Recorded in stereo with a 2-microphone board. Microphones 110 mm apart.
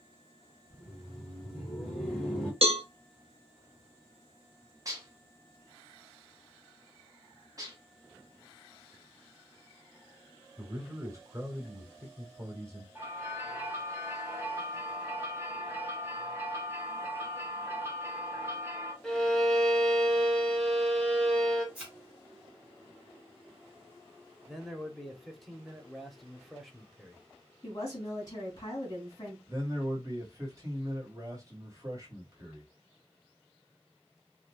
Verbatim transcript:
The river is crowded with picnic parties and then there would be a fifteen minute rest and refreshment period. He was a military pilot in French. Then there would be a fifteen minute rest and refreshment period.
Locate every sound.
0.7 s laughter: 10° left (ahead or behind), 3 m
2.6 s a cowbell: 60° right (ahead or behind), 0.7 m
4.8 s dishes clattering: 30° right (ahead or behind), 1.5 m
10.6 s a man speaking: 30° right (ahead or behind), 1.2 m
12.9 s a bell: 20° right (ahead or behind), 1.2 m
19.0 s a violin: 5° left (ahead or behind), 1.0 m
21.8 s a thud: 10° right (ahead or behind), 1.9 m
24.5 s a man speaking: centre (ahead or behind), 0.9 m
27.6 s a woman speaking: 30° left (ahead or behind), 2.5 m
29.5 s a man speaking: 30° right (ahead or behind), 1.7 m